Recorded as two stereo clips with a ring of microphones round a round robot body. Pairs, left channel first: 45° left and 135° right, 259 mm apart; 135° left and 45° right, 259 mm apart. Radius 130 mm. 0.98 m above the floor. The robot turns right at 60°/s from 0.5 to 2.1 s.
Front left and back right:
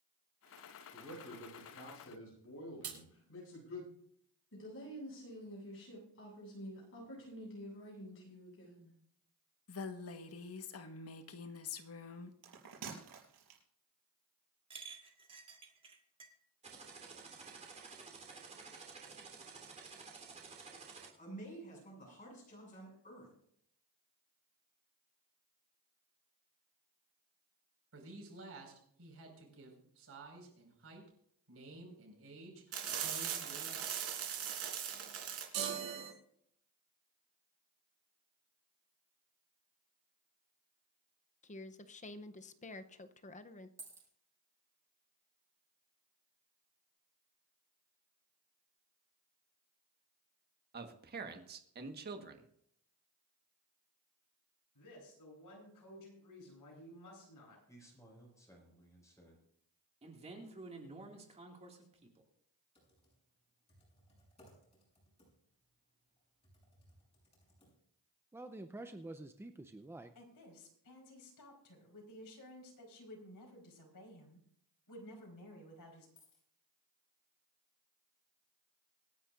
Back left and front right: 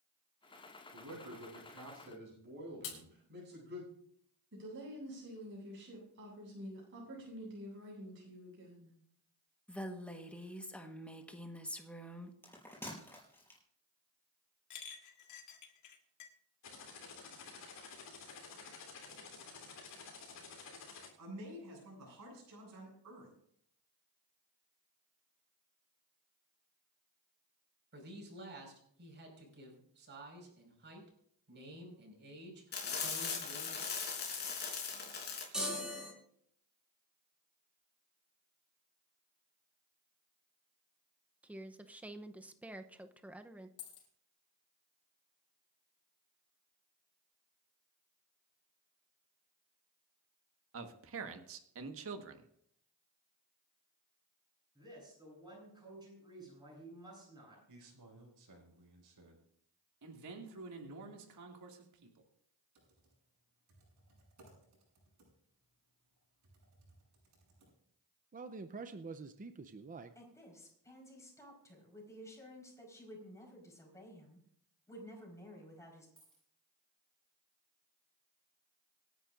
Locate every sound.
0.9 s a man speaking: 65° right, 9.5 m; by 3.8 s 5° left, 9.5 m
2.8 s a crack: 175° left, 5 m
4.5 s a woman speaking: straight ahead, 9 m
9.7 s a woman speaking: 50° left, 1.3 m
12.4 s a bell: 145° right, 4.5 m
14.7 s a clink: 155° left, 1.8 m
16.6 s typing on a keyboard: 160° left, 3.5 m
21.2 s a man speaking: 15° right, 7 m
27.9 s a man speaking: 95° right, 5.5 m
32.7 s frying: 170° right, 3.5 m
35.5 s a chime: 130° right, 5 m
41.4 s a woman speaking: 35° left, 0.7 m
43.8 s a dropped coin: 145° left, 3.5 m
50.7 s a man speaking: 80° right, 1.5 m
54.8 s a woman speaking: 30° left, 8.5 m
57.7 s a man speaking: 35° right, 5.5 m
60.0 s a man speaking: 70° right, 2.5 m
62.8 s typing on a keyboard: 25° right, 7.5 m
68.3 s a man speaking: 60° right, 0.6 m
70.2 s a woman speaking: 55° left, 4.5 m
76.2 s a dropped coin: 45° left, 9 m